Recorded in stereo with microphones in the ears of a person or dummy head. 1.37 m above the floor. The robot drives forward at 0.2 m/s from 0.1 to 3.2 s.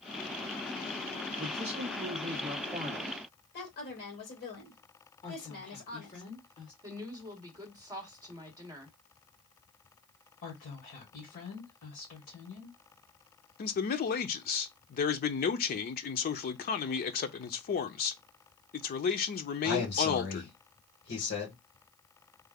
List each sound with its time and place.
1.4 s a man speaking: 35° right (ahead or behind), 0.5 m; by 3.2 s 20° right (ahead or behind), 0.8 m
3.5 s a woman speaking: 45° left (ahead or behind), 2 m
5.2 s a woman speaking: 35° left (ahead or behind), 1.6 m
6.8 s a woman speaking: 20° right (ahead or behind), 1.1 m
10.4 s a woman speaking: 55° left (ahead or behind), 1.4 m
13.6 s a man speaking: 40° left (ahead or behind), 0.5 m
19.6 s a man speaking: 55° left (ahead or behind), 1.7 m